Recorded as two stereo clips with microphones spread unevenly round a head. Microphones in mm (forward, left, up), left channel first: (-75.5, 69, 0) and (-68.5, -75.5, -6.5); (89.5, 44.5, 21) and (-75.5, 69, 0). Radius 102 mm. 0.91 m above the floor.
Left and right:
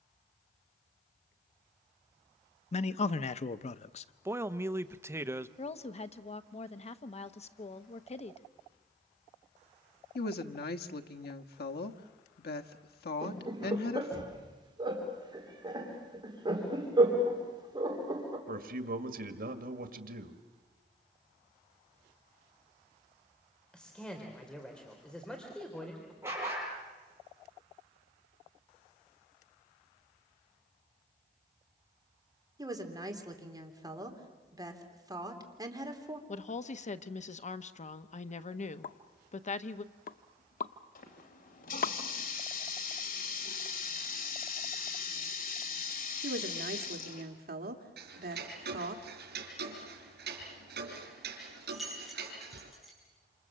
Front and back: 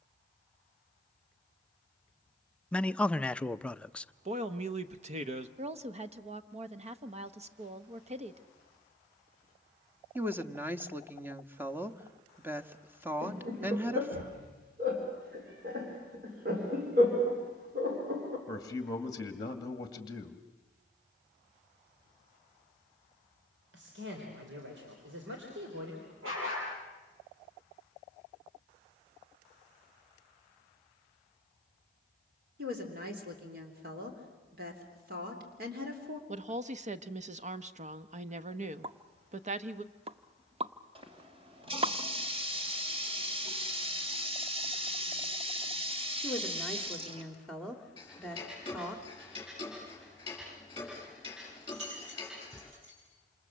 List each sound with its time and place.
2.7 s a man speaking: 80° left, 0.6 m
4.2 s a man speaking: 155° right, 0.9 m
5.6 s a woman speaking: 130° left, 1.2 m
10.2 s a woman speaking: 95° left, 1.3 m
13.2 s laughter: 145° right, 3.5 m
18.5 s a man speaking: 85° right, 1.8 m
23.7 s a man speaking: 175° left, 3.5 m
26.2 s a dog barking: 160° right, 9.5 m
32.6 s a woman speaking: 150° right, 3.5 m
36.3 s a woman speaking: 130° left, 1.1 m
38.8 s a pop: 115° left, 0.8 m
41.0 s a running tap: 115° left, 2.5 m
46.2 s a woman speaking: 95° right, 1.8 m
48.0 s ticking: 85° right, 4 m
51.7 s keys jangling: 175° right, 9.5 m